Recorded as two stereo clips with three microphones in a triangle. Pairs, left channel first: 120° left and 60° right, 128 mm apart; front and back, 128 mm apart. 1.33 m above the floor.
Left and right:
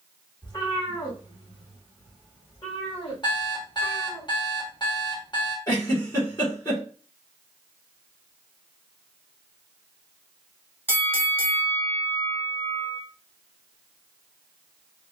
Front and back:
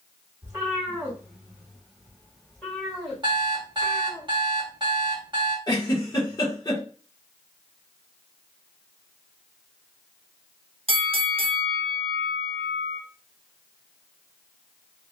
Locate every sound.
0.4 s a cat meowing: 145° left, 1.0 m; by 4.2 s 75° left, 2.5 m
3.2 s an alarm clock: 150° left, 0.9 m
5.7 s a giggle: 60° left, 1.2 m
10.9 s a bell: 135° right, 0.7 m